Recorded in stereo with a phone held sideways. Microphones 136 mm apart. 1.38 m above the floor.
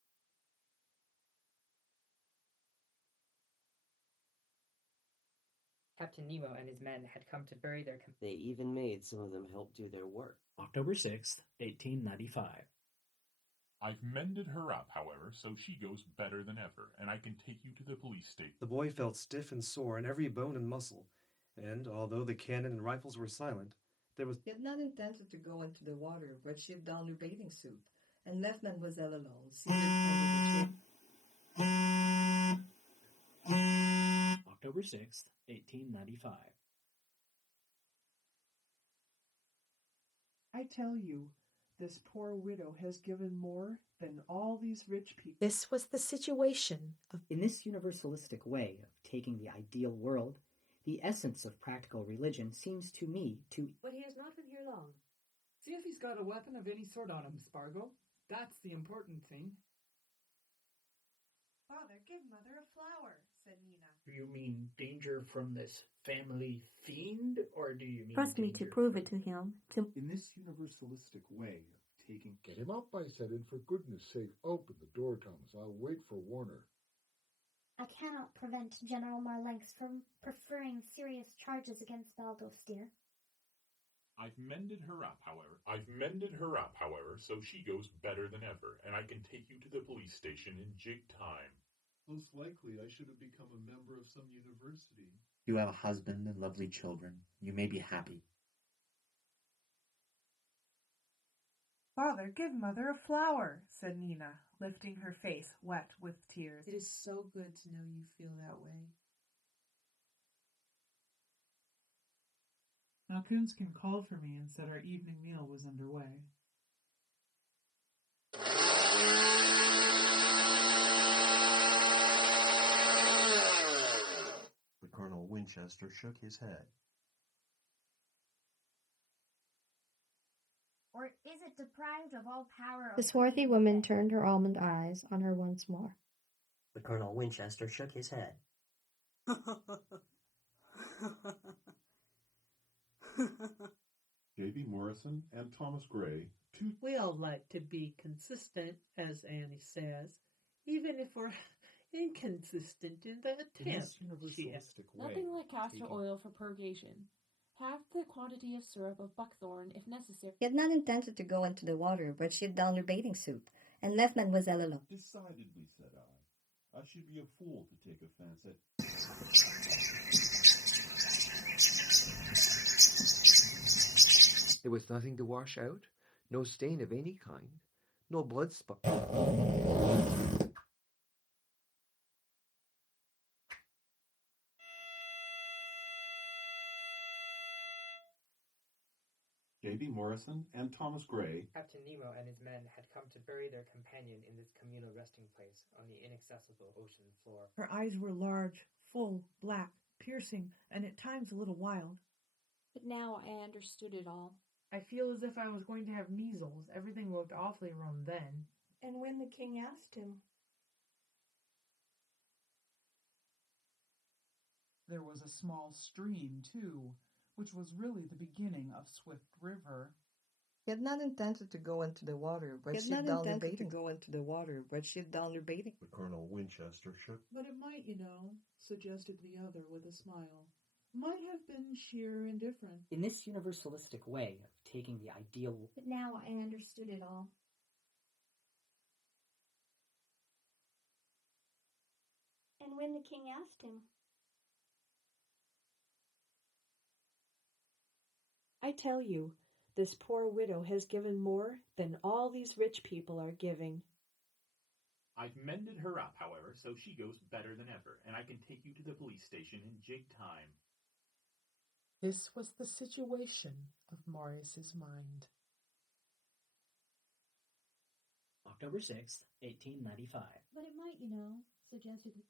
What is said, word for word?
Captain Nemo and his men had come to bury their... Com- they even made some of them help do their work. October sixth, eighteen ninety-five. I've mended her up, however, so she goes better than ever, and I can take you to the police station. The boy felt stiff and sore in every bone and muscle, and although the cannon and rifles were silent, there was... He had not intended to go into the water, but she had donned her bathing suit, and left Mademoiselle alone, seated under the tree. October sixth, eighteen ninety-five. I tell you, this poor widow has given more than all these rich people. This was the situation of... In this universalistic way of taking the ideal world, the essence of practical religion seems to me to... But he has not been here long. See if he's got a weapon of any sort on him, Spargo. That's the important thing. Father, give Mother a flower, said Nina. Do you mean danger from this family fiend, or do you mean... Trust me to prove it to him. To... In this universalistic way of taking... Get him up, I said, and for goodness sake, open the door, Thomas. I'll wait for Warner. I cannot prevent General Marlanx from preferring serious charges against Baldos, dear. I've mended her up, however. I've mended her up, however, so she goes better than ever, and I can take you to the police station in jig time. Most likely I should have become a member of some university. You have a husband and lovely children. You may be happy. Father, give Mother a flower, said Nina, lifting her face wet with tears. It is so good to know you feel that way. Now Coonskin called for me and said our evening meal was underway. But Colonel Winchester shook his head. Or is it deprived of all power? The swarthy woman turned her almond eyes on her once more. But Colonel Winchester shook his head. J B. Morrison and Thomas Gray, two... We all like to be consistent, as Annie says, even if we're inconsistent in the attempt. Nothing like castor oil for purgation. Half the quantity of syrup of buckthorn, if necessary. He had not intended to go into the water, but she had donned her bathing suit, and left Mademoiselle alone. Decidedly, said I. I should be a fool to take offense at... There was nothing to wash out, no stain of any kind, no blood spot. J B. Morrison and Thomas Gray. Captain Nemo and his men had come to bury their companion in this communal resting place on the inaccessible ocean floor. Her eyes were large, full, black, piercing, and at times a little wild. But now I understood it all. I feel as if I was going to have measles. Everything looked awfully rum then. And when the king asked him, there was a small stream, too, which was really the beginning of Swift River. He had not intended to go into the water, but she had donned her bathing. to go into the water, but she had donned her bathing. But Colonel Winchester shook. But it might, you know, suggested the other with a smile. Might have been sheer indifference. In this universalistic way of taking the ideal... But now I understood it all. And when the king asked him, I tell you, this poor widow has given more than all these rich people are giving. I've mended her up, however, so she goes better than ever, and I can take you to the police station in jig time. This was the situation of Marius's mind. October sixth, eighteen ninety-five. But it might, you know, suggested...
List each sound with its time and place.
6.0 s a man speaking: 40° right (ahead or behind), 1.2 m; by 8.1 s 65° right (ahead or behind), 0.9 m
8.2 s a man speaking: 40° left (ahead or behind), 0.7 m
10.6 s a man speaking: 60° left (ahead or behind), 0.6 m
13.8 s a man speaking: 35° right (ahead or behind), 1.0 m
18.6 s a man speaking: centre (ahead or behind), 0.9 m
24.5 s a woman speaking: 65° right (ahead or behind), 2.5 m
29.7 s a phone buzzing: 55° left (ahead or behind), 0.6 m
34.5 s a man speaking: 55° right (ahead or behind), 0.8 m
40.5 s a woman speaking: 65° right (ahead or behind), 2 m
45.4 s a woman speaking: 5° left (ahead or behind), 0.7 m
47.3 s a man speaking: 55° left (ahead or behind), 0.6 m
53.8 s a woman speaking: 70° right (ahead or behind), 1.5 m
55.6 s a man speaking: 75° right (ahead or behind), 1.6 m
61.7 s a woman speaking: 80° right, 3.5 m
64.1 s a man speaking: 80° right, 2 m
68.2 s a woman speaking: 15° right (ahead or behind), 0.7 m
70.0 s a man speaking: 70° right (ahead or behind), 3 m
72.4 s a man speaking: 40° right (ahead or behind), 1.2 m
77.8 s a woman speaking: 60° right (ahead or behind), 1.5 m
84.2 s a man speaking: 50° right (ahead or behind), 1.4 m
85.7 s a man speaking: 80° right, 3 m
92.1 s a man speaking: 85° right, 3 m
95.5 s a man speaking: 80° right, 1.2 m
102.0 s a woman speaking: 20° left (ahead or behind), 0.8 m
106.7 s a woman speaking: 85° right, 1.6 m
113.1 s a woman speaking: 70° right (ahead or behind), 2.5 m
118.3 s a blender: 30° right (ahead or behind), 0.7 m
124.8 s a man speaking: 25° right (ahead or behind), 0.9 m
130.9 s a woman speaking: 25° right (ahead or behind), 1.3 m
133.0 s a woman speaking: 60° right (ahead or behind), 0.6 m
136.8 s a man speaking: 20° left (ahead or behind), 1.1 m
139.3 s laughter: 25° left (ahead or behind), 0.6 m
144.4 s a man speaking: 75° right (ahead or behind), 1.1 m
146.8 s a woman speaking: 80° right, 1.0 m
153.6 s a man speaking: 50° right (ahead or behind), 1.1 m
155.0 s a woman speaking: 35° right (ahead or behind), 1.0 m
160.4 s a woman speaking: 70° right (ahead or behind), 0.7 m
164.9 s a man speaking: 60° right (ahead or behind), 1.8 m
168.8 s a bird: 20° right (ahead or behind), 0.7 m
174.6 s a man speaking: 5° right (ahead or behind), 0.6 m
178.8 s a zipper: 55° right (ahead or behind), 1.3 m
180.6 s a whoosh: 30° right (ahead or behind), 1.4 m
184.6 s a violin: 50° right (ahead or behind), 1.1 m
189.6 s a man speaking: 70° right (ahead or behind), 1.7 m
191.5 s a man speaking: 75° right (ahead or behind), 1.9 m
197.6 s a woman speaking: 70° right (ahead or behind), 0.8 m
202.8 s a woman speaking: 40° left (ahead or behind), 0.7 m
204.7 s a woman speaking: 85° right, 1.1 m
208.8 s a woman speaking: 70° right (ahead or behind), 2 m
214.9 s a woman speaking: 30° right (ahead or behind), 1.3 m
220.7 s a woman speaking: 25° right (ahead or behind), 0.7 m
222.7 s a woman speaking: 65° left (ahead or behind), 0.5 m
225.8 s a man speaking: 40° right (ahead or behind), 0.9 m
227.3 s a woman speaking: 75° right (ahead or behind), 2 m
232.9 s a man speaking: 45° right (ahead or behind), 1.1 m
235.8 s a woman speaking: 75° right (ahead or behind), 1.9 m
242.6 s a woman speaking: 50° right (ahead or behind), 1.3 m
248.6 s a woman speaking: 45° right (ahead or behind), 0.8 m
255.2 s a man speaking: 80° right, 1.3 m
262.0 s a woman speaking: 30° right (ahead or behind), 1.0 m
268.4 s a man speaking: 55° right (ahead or behind), 1.3 m
270.5 s a woman speaking: 60° right (ahead or behind), 1.6 m